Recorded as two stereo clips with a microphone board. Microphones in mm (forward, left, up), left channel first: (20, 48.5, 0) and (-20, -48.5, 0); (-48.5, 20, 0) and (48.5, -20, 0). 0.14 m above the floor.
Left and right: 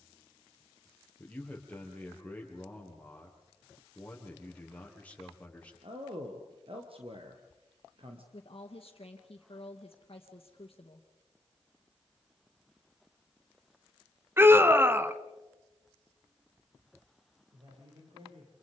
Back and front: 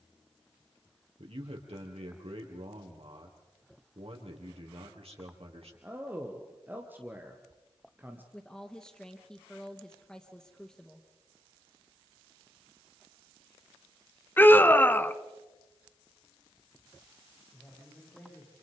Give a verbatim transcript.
But you have done me a great wrong, Maud, one that you do not yourself understand. Oh, elsewhere. Const- With all his strength he hurled his priceless crucible.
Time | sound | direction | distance
1.2 | a man speaking | 10° right | 5 m
5.8 | a man speaking | 95° right | 3 m
8.3 | a woman speaking | 75° left | 2.5 m
14.4 | a scream | 155° right | 1.1 m
17.5 | a man speaking | 130° right | 7.5 m